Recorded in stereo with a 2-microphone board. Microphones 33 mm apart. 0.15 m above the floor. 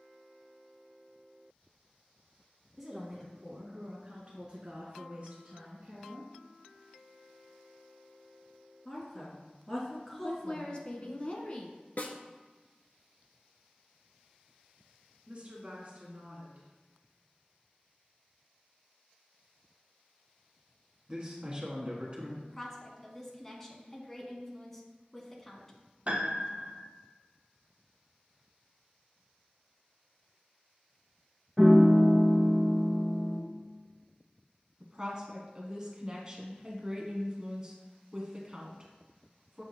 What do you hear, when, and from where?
2.8 s a woman speaking: 5° right (ahead or behind), 1.2 m; by 6.3 s 45° right (ahead or behind), 2.5 m
8.8 s a woman speaking: 5° left (ahead or behind), 1.9 m
10.2 s a woman speaking: 35° left (ahead or behind), 1.3 m
12.0 s a snare drum: 60° left (ahead or behind), 0.8 m
15.3 s a woman speaking: 40° right (ahead or behind), 1.9 m
21.1 s a man speaking: 35° right (ahead or behind), 1.7 m
22.4 s a woman speaking: 10° left (ahead or behind), 1.1 m
26.1 s a piano: 40° right (ahead or behind), 1.0 m
31.6 s a piano: 25° right (ahead or behind), 1.1 m
34.8 s a woman speaking: 20° right (ahead or behind), 1.1 m